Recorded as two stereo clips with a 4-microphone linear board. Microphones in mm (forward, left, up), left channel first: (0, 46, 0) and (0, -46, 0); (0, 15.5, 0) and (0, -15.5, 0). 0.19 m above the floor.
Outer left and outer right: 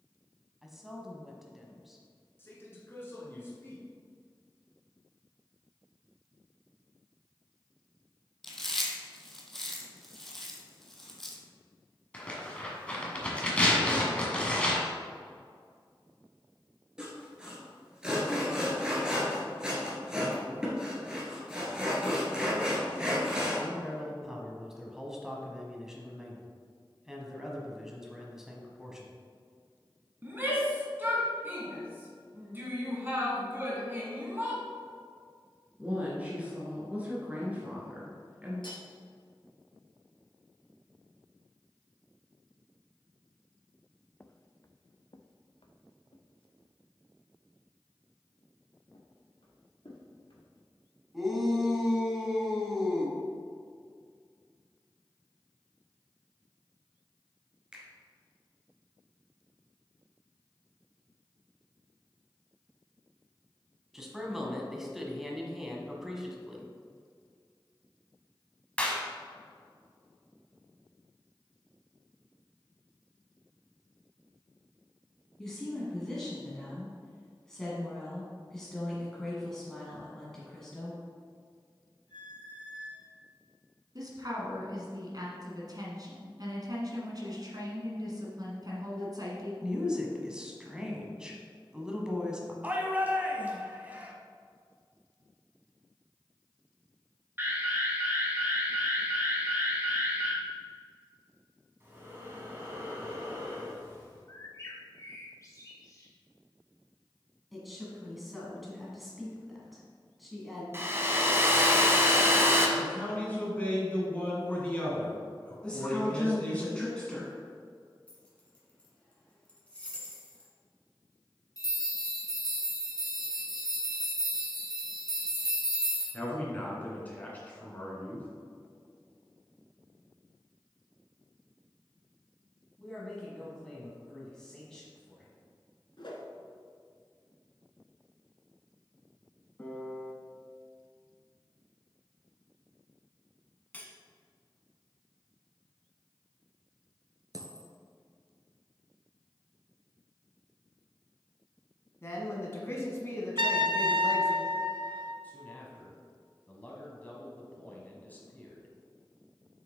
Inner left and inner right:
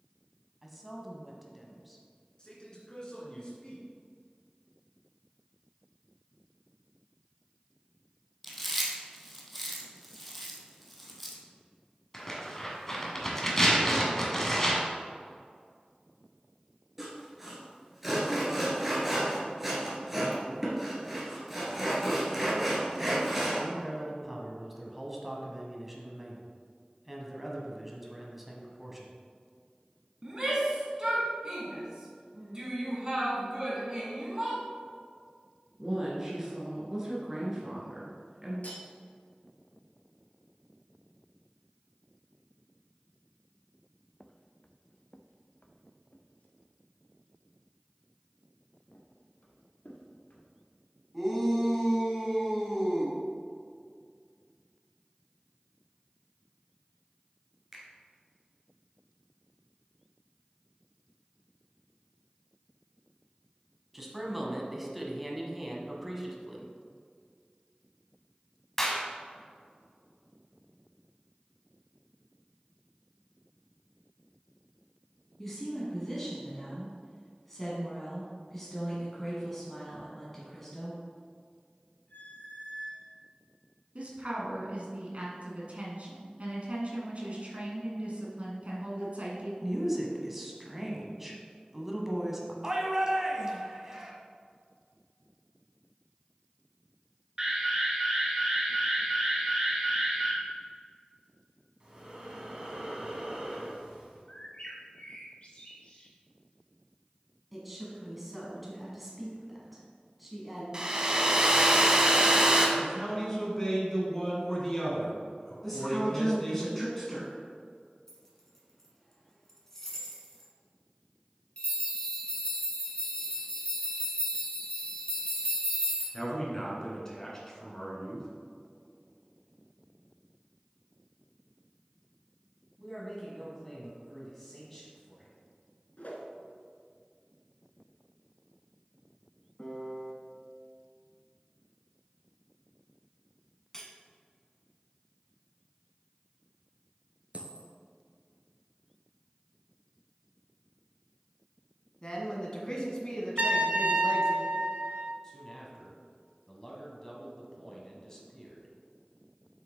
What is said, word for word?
I seldom went to dinners. Satan's curse on you, speak. One she saw was her grandfather, and Just for a moment, they stood hand in hand appreciatively. You see my position, madame, said Morel, bestowing a grateful smile on Monte Cristo. This power is the act of attention. An attention which is trained and disciplined can hold its idea. Music is strange. The little boys, are you ready? It shook me so to have to speak that. She added, the counties obeyed the one or the other. This Algernon is a trickster. Have we not been attached from our youth? We are making no claim of early saintship. Then, when the decreasing speed of the train gave his legs in... Soon after, the lugger doubled the point and disappeared.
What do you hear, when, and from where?
0.6 s a woman speaking: 5° right (ahead or behind), 1.1 m
2.4 s a man speaking: 25° left (ahead or behind), 2 m
8.4 s chewing: 5° left (ahead or behind), 1.2 m
12.1 s tearing paper: 15° left (ahead or behind), 1.4 m
17.0 s sawing: 10° right (ahead or behind), 1.9 m
23.6 s a man speaking: 5° right (ahead or behind), 1.2 m
30.2 s a shout: 25° right (ahead or behind), 2 m
35.8 s a woman speaking: 15° right (ahead or behind), 2.5 m
38.6 s cutlery clinking: 65° left (ahead or behind), 2 m
44.2 s footsteps: 20° left (ahead or behind), 0.7 m; by 50.4 s 75° left (ahead or behind), 3.5 m
51.1 s a shout: centre (ahead or behind), 1.7 m
57.7 s a finger snap: 10° right (ahead or behind), 1.8 m
63.9 s a man speaking: 5° right (ahead or behind), 1.1 m
68.8 s a clap: 15° left (ahead or behind), 1.1 m
75.4 s a woman speaking: 5° left (ahead or behind), 1.3 m
82.1 s a squeak: 60° left (ahead or behind), 1.6 m
84.0 s a woman speaking: 50° right (ahead or behind), 1.5 m
89.6 s a woman speaking: 10° right (ahead or behind), 1.1 m
92.6 s a shout: 20° right (ahead or behind), 1.1 m
97.4 s an alarm: 25° right (ahead or behind), 1.7 m
101.8 s breathing: 30° right (ahead or behind), 1.7 m
104.3 s a bird: 40° left (ahead or behind), 1.3 m
107.5 s a woman speaking: centre (ahead or behind), 1.5 m
110.7 s a hair dryer: 30° right (ahead or behind), 0.9 m
112.8 s a man speaking: 20° left (ahead or behind), 2 m
115.6 s a woman speaking: 10° left (ahead or behind), 1.7 m
118.1 s keys jangling: 15° left (ahead or behind), 1.5 m
121.6 s a bell: 45° left (ahead or behind), 1.8 m
126.1 s a man speaking: 20° left (ahead or behind), 2 m
132.8 s a man speaking: 10° left (ahead or behind), 1.4 m
136.0 s a whoosh: 60° left (ahead or behind), 1.0 m
139.6 s a piano: 20° left (ahead or behind), 0.6 m
143.7 s cutlery clinking: 20° left (ahead or behind), 0.9 m
147.3 s a dropped coin: 45° right (ahead or behind), 0.8 m
152.0 s a man speaking: 30° left (ahead or behind), 1.4 m
153.4 s a trumpet: 65° right (ahead or behind), 0.7 m
155.2 s a man speaking: 20° left (ahead or behind), 1.4 m